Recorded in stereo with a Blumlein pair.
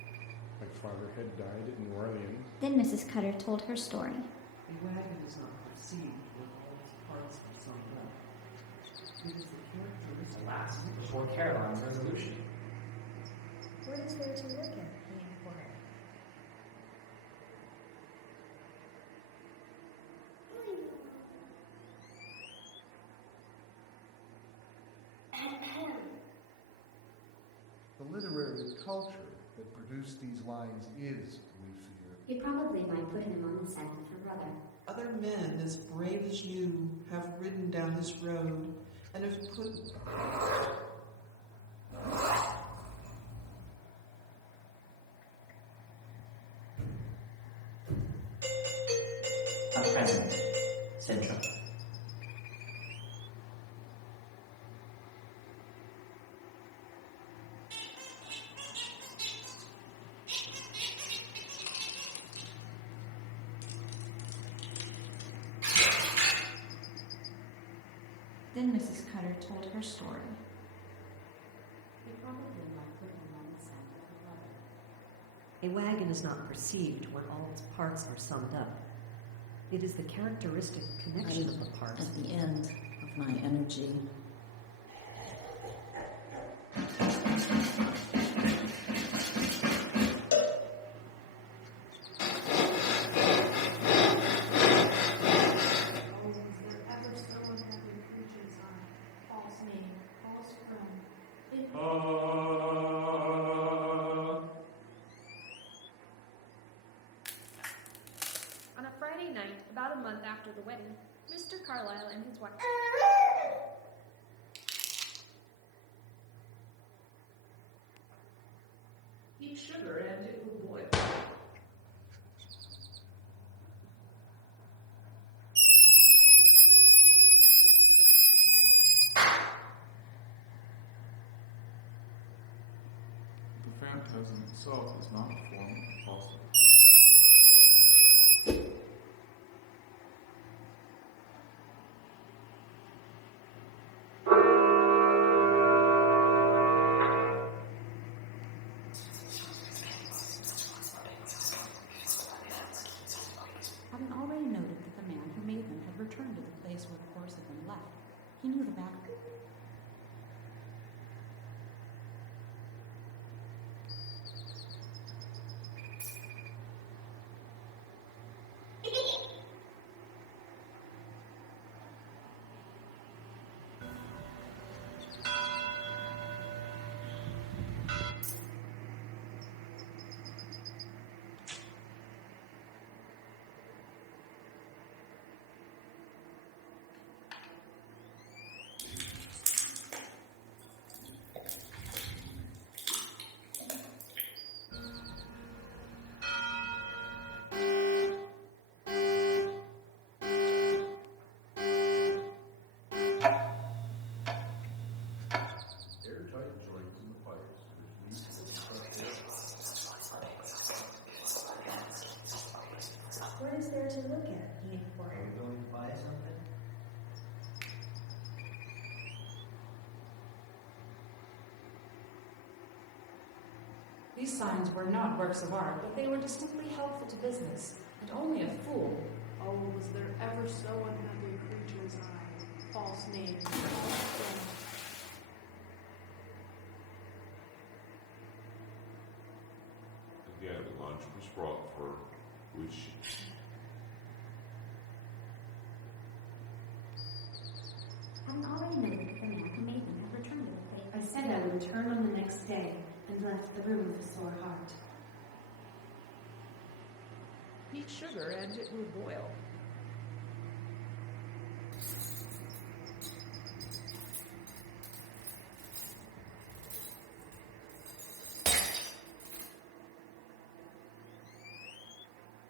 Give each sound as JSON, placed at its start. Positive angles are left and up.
{"t": 0.6, "sound": "a man speaking", "azimuth_deg": 40, "distance_m": 0.5}
{"t": 2.6, "sound": "a woman speaking", "azimuth_deg": 20, "distance_m": 0.6}
{"t": 4.7, "sound": "a man speaking", "azimuth_deg": -60, "distance_m": 0.8}
{"t": 10.3, "sound": "a man speaking", "azimuth_deg": -60, "distance_m": 3.0}
{"t": 13.9, "sound": "a woman speaking", "azimuth_deg": 15, "distance_m": 1.0}
{"t": 20.5, "sound": "a child speaking", "azimuth_deg": -55, "distance_m": 2.5}
{"t": 25.3, "sound": "throat clearing", "azimuth_deg": -65, "distance_m": 1.0}
{"t": 28.0, "sound": "a man speaking", "azimuth_deg": -5, "distance_m": 1.2}
{"t": 32.3, "sound": "a woman speaking", "azimuth_deg": -60, "distance_m": 2.0}
{"t": 34.9, "sound": "a woman speaking", "azimuth_deg": -40, "distance_m": 1.7}
{"t": 39.9, "sound": "a zipper", "azimuth_deg": -55, "distance_m": 3.0}
{"t": 46.8, "sound": "a thud", "azimuth_deg": -55, "distance_m": 2.0}
{"t": 48.4, "sound": "a doorbell", "azimuth_deg": -70, "distance_m": 2.0}
{"t": 49.7, "sound": "a man speaking", "azimuth_deg": -65, "distance_m": 1.8}
{"t": 51.4, "sound": "a clink", "azimuth_deg": -20, "distance_m": 0.9}
{"t": 57.7, "sound": "a squeak", "azimuth_deg": -50, "distance_m": 2.0}
{"t": 61.4, "sound": "a pop", "azimuth_deg": 60, "distance_m": 0.8}
{"t": 65.6, "sound": "a camera shutter", "azimuth_deg": -60, "distance_m": 3.5}
{"t": 68.5, "sound": "a woman speaking", "azimuth_deg": -20, "distance_m": 1.5}
{"t": 72.0, "sound": "a woman speaking", "azimuth_deg": -50, "distance_m": 2.0}
{"t": 75.6, "sound": "a man speaking", "azimuth_deg": -55, "distance_m": 0.6}
{"t": 81.2, "sound": "a woman speaking", "azimuth_deg": 45, "distance_m": 0.8}
{"t": 84.9, "sound": "laughter", "azimuth_deg": -70, "distance_m": 1.6}
{"t": 86.7, "sound": "dishes clattering", "azimuth_deg": -55, "distance_m": 3.5}
{"t": 90.3, "sound": "a cowbell", "azimuth_deg": 70, "distance_m": 0.7}
{"t": 92.2, "sound": "breathing", "azimuth_deg": 50, "distance_m": 0.7}
{"t": 96.1, "sound": "a woman speaking", "azimuth_deg": -70, "distance_m": 0.8}
{"t": 101.7, "sound": "singing", "azimuth_deg": -45, "distance_m": 2.0}
{"t": 107.2, "sound": "a crack", "azimuth_deg": 0, "distance_m": 0.8}
{"t": 108.8, "sound": "a woman speaking", "azimuth_deg": -45, "distance_m": 0.7}
{"t": 112.6, "sound": "a baby crying", "azimuth_deg": -40, "distance_m": 1.8}
{"t": 114.5, "sound": "crumpling", "azimuth_deg": -40, "distance_m": 0.6}
{"t": 119.4, "sound": "a woman speaking", "azimuth_deg": -50, "distance_m": 2.5}
{"t": 120.9, "sound": "a gunshot", "azimuth_deg": 20, "distance_m": 0.9}
{"t": 125.5, "sound": "a scream", "azimuth_deg": -70, "distance_m": 2.5}
{"t": 129.2, "sound": "a clap", "azimuth_deg": -70, "distance_m": 2.5}
{"t": 133.6, "sound": "a man speaking", "azimuth_deg": 60, "distance_m": 0.7}
{"t": 136.5, "sound": "a scream", "azimuth_deg": -25, "distance_m": 1.1}
{"t": 138.5, "sound": "a whoosh", "azimuth_deg": 10, "distance_m": 0.7}
{"t": 144.3, "sound": "a camera shutter", "azimuth_deg": -60, "distance_m": 2.0}
{"t": 148.9, "sound": "whispering", "azimuth_deg": 55, "distance_m": 1.0}
{"t": 153.9, "sound": "a woman speaking", "azimuth_deg": -35, "distance_m": 0.9}
{"t": 159.1, "sound": "a cowbell", "azimuth_deg": -55, "distance_m": 2.5}
{"t": 166.0, "sound": "a dropped coin", "azimuth_deg": -60, "distance_m": 3.0}
{"t": 168.8, "sound": "a giggle", "azimuth_deg": -50, "distance_m": 2.5}
{"t": 173.8, "sound": "a bell", "azimuth_deg": -45, "distance_m": 0.5}
{"t": 178.2, "sound": "a dropped coin", "azimuth_deg": -40, "distance_m": 2.0}
{"t": 181.4, "sound": "tearing paper", "azimuth_deg": -20, "distance_m": 0.6}
{"t": 186.9, "sound": "a dropped coin", "azimuth_deg": 30, "distance_m": 1.2}
{"t": 188.8, "sound": "crushing", "azimuth_deg": -45, "distance_m": 1.7}
{"t": 194.7, "sound": "a bell", "azimuth_deg": -55, "distance_m": 3.0}
{"t": 197.5, "sound": "an alarm", "azimuth_deg": -65, "distance_m": 1.5}
{"t": 203.2, "sound": "ticking", "azimuth_deg": -25, "distance_m": 0.7}
{"t": 206.0, "sound": "a man speaking", "azimuth_deg": -70, "distance_m": 3.0}
{"t": 208.1, "sound": "whispering", "azimuth_deg": -55, "distance_m": 0.5}
{"t": 213.4, "sound": "a woman speaking", "azimuth_deg": -50, "distance_m": 1.9}
{"t": 215.1, "sound": "a man speaking", "azimuth_deg": -50, "distance_m": 2.5}
{"t": 217.6, "sound": "a finger snap", "azimuth_deg": -20, "distance_m": 0.8}
{"t": 224.2, "sound": "a woman speaking", "azimuth_deg": -45, "distance_m": 1.6}
{"t": 229.4, "sound": "a woman speaking", "azimuth_deg": 45, "distance_m": 1.0}
{"t": 233.4, "sound": "a splash", "azimuth_deg": 40, "distance_m": 0.8}
{"t": 240.3, "sound": "a man speaking", "azimuth_deg": 30, "distance_m": 0.9}
{"t": 243.0, "sound": "a cough", "azimuth_deg": -60, "distance_m": 3.5}
{"t": 248.3, "sound": "a woman speaking", "azimuth_deg": 65, "distance_m": 0.8}
{"t": 250.9, "sound": "a woman speaking", "azimuth_deg": -60, "distance_m": 3.5}
{"t": 257.7, "sound": "a woman speaking", "azimuth_deg": 10, "distance_m": 0.6}
{"t": 261.7, "sound": "cutlery clinking", "azimuth_deg": -60, "distance_m": 2.5}
{"t": 268.4, "sound": "breaking glass", "azimuth_deg": -50, "distance_m": 1.4}